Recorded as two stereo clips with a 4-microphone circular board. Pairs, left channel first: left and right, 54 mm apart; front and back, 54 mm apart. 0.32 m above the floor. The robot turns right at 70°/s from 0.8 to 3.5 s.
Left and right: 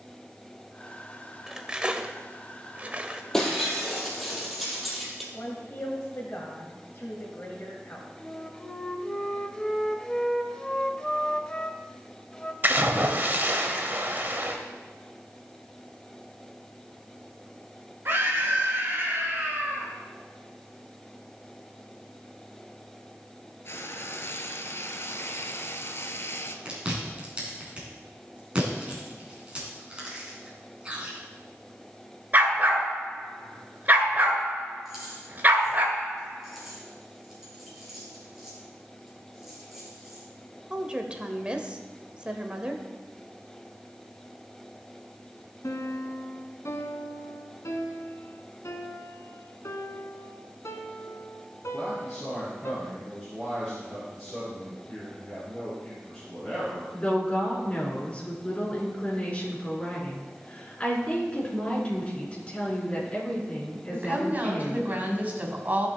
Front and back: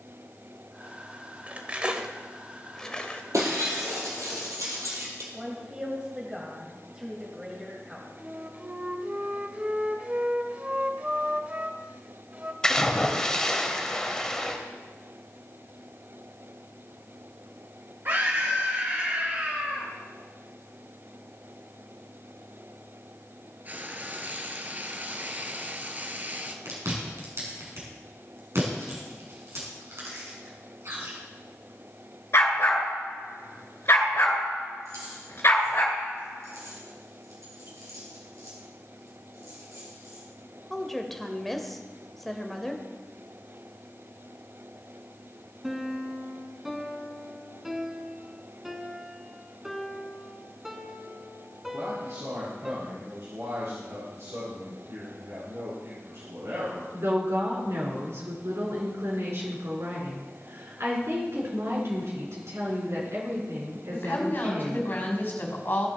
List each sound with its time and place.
1.5 s cutlery clinking: 165° right, 0.8 m; by 3.2 s 40° right, 0.8 m
3.3 s breaking glass: 170° left, 3 m; by 5.2 s straight behind, 3 m
5.3 s a woman speaking: 115° left, 1.6 m
8.2 s a flute: 145° left, 0.7 m
12.6 s a splash: 70° right, 1.0 m
18.1 s a scream: 135° right, 3.5 m
23.6 s frying: 125° left, 1.0 m
26.6 s chewing: 160° right, 3.5 m
32.3 s a dog barking: 40° right, 2 m
34.9 s keys jangling: 175° right, 4 m
40.7 s a woman speaking: 80° right, 1.0 m
45.6 s a piano: 95° left, 1.3 m
51.7 s a man speaking: straight behind, 4 m
56.9 s a woman speaking: 155° left, 4 m
63.9 s a woman speaking: 40° right, 2.5 m